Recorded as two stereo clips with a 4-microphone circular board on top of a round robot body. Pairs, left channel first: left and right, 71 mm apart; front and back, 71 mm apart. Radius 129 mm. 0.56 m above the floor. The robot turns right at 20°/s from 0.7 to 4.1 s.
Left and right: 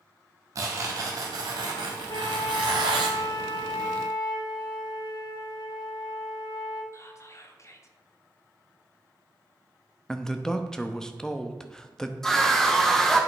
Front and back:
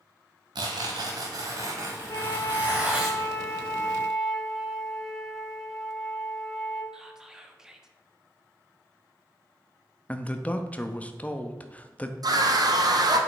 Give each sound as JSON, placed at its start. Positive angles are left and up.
{"t": 0.6, "sound": "tearing paper", "azimuth_deg": -145, "distance_m": 0.6}
{"t": 2.1, "sound": "a flute", "azimuth_deg": 45, "distance_m": 1.1}
{"t": 6.9, "sound": "whispering", "azimuth_deg": 100, "distance_m": 1.1}
{"t": 10.1, "sound": "a man speaking", "azimuth_deg": 20, "distance_m": 0.8}
{"t": 12.2, "sound": "a scream", "azimuth_deg": 175, "distance_m": 1.3}